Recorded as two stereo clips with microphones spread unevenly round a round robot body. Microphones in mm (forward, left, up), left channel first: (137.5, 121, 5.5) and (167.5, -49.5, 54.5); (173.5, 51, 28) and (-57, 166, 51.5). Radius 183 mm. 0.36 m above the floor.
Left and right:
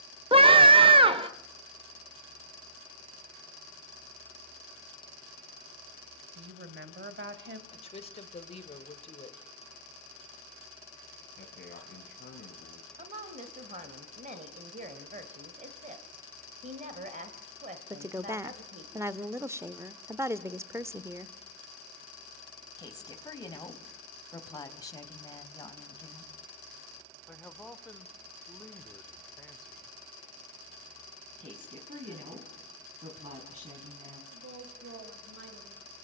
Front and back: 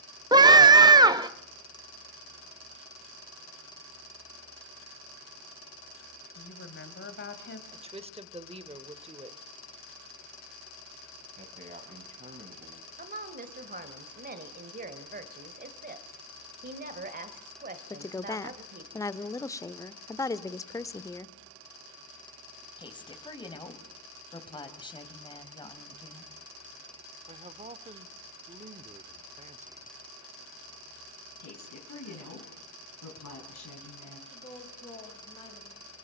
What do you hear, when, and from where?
0.3 s a scream: 140° right, 0.8 m
6.3 s a woman speaking: 70° right, 2 m
7.7 s a woman speaking: 85° left, 1.7 m
11.4 s a man speaking: 95° left, 3 m
13.0 s a woman speaking: 145° right, 1.4 m
17.9 s a woman speaking: 15° left, 0.9 m
22.8 s a woman speaking: 40° left, 2.5 m
27.3 s a man speaking: 125° left, 0.9 m
31.4 s a woman speaking: 30° right, 4 m
34.3 s a woman speaking: 100° right, 2 m